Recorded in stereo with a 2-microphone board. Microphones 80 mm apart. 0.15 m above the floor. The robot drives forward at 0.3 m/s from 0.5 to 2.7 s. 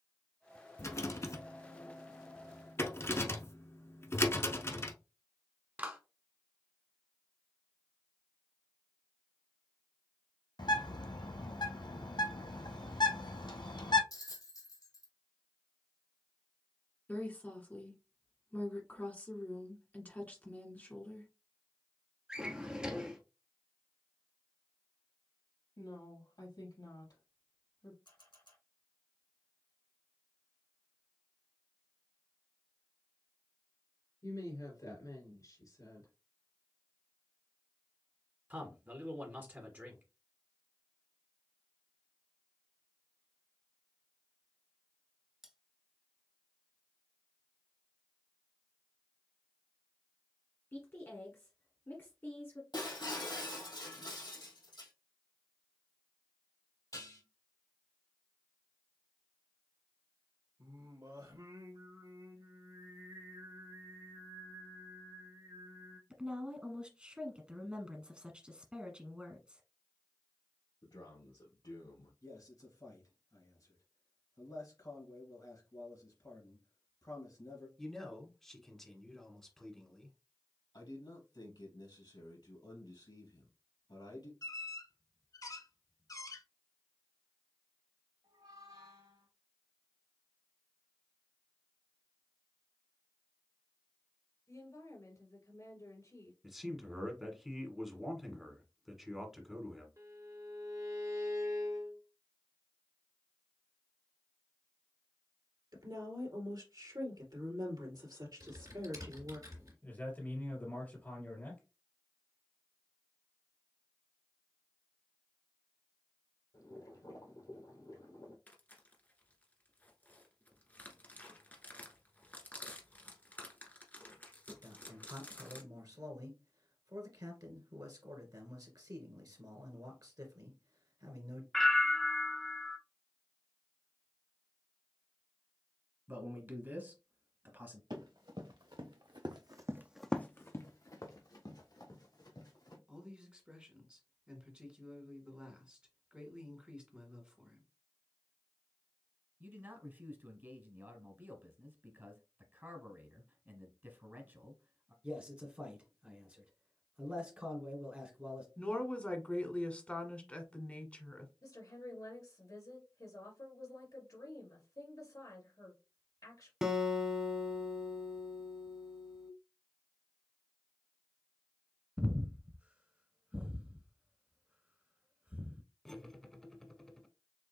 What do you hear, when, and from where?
0.8 s a rattle: 40° left (ahead or behind), 0.7 m; by 4.9 s 35° left (ahead or behind), 0.8 m
5.8 s a clap: 20° right (ahead or behind), 0.8 m
10.6 s a bird: 80° left, 1.0 m
14.1 s a bell: 55° left (ahead or behind), 3 m
17.1 s a woman speaking: 20° left (ahead or behind), 1.4 m
22.3 s a drawer: 10° right (ahead or behind), 0.9 m
25.8 s a woman speaking: 65° left (ahead or behind), 3.5 m
28.1 s a camera shutter: 80° left, 3 m
34.2 s a woman speaking: 45° left (ahead or behind), 3.5 m
38.5 s a man speaking: 25° right (ahead or behind), 1.6 m
45.4 s cutlery clinking: 5° right (ahead or behind), 1.2 m
50.7 s a woman speaking: 30° left (ahead or behind), 1.3 m
52.7 s breaking glass: 70° left (ahead or behind), 3 m
56.9 s dishes clattering: 50° left (ahead or behind), 3 m
60.6 s singing: 60° right (ahead or behind), 2 m
66.1 s a woman speaking: 15° right (ahead or behind), 1.1 m
70.8 s a man speaking: 65° left (ahead or behind), 3 m
72.2 s a man speaking: 50° left (ahead or behind), 2.5 m
77.8 s a man speaking: 5° left (ahead or behind), 1.3 m
80.7 s a man speaking: 65° left (ahead or behind), 3 m
84.4 s a squeak: 50° left (ahead or behind), 0.7 m
88.2 s a squeak: 85° right, 2.0 m
94.5 s a woman speaking: 45° left (ahead or behind), 3 m
96.4 s a man speaking: 5° right (ahead or behind), 1.5 m
100.0 s a violin: 45° right (ahead or behind), 1.2 m
105.7 s a woman speaking: 55° right (ahead or behind), 2.5 m
108.4 s typing on a keyboard: 50° right (ahead or behind), 3 m
109.8 s a man speaking: 25° left (ahead or behind), 2 m
116.5 s boiling: 55° left (ahead or behind), 3 m
118.5 s tearing paper: 25° left (ahead or behind), 1.2 m
124.6 s a man speaking: 55° right (ahead or behind), 1.9 m
131.5 s a bell: 5° left (ahead or behind), 0.6 m
136.1 s a man speaking: 30° right (ahead or behind), 1.8 m
137.9 s running footsteps: 85° right, 2 m; by 142.8 s 65° left (ahead or behind), 3 m
142.9 s a man speaking: 15° right (ahead or behind), 1.8 m
149.4 s a man speaking: 25° right (ahead or behind), 1.2 m
155.0 s a man speaking: 15° right (ahead or behind), 1.5 m
158.6 s a woman speaking: 15° left (ahead or behind), 1.0 m
161.4 s a woman speaking: 50° left (ahead or behind), 3 m
166.6 s a guitar: 10° right (ahead or behind), 0.8 m
172.0 s breathing: 20° right (ahead or behind), 0.5 m
175.8 s cutlery clinking: 5° left (ahead or behind), 0.6 m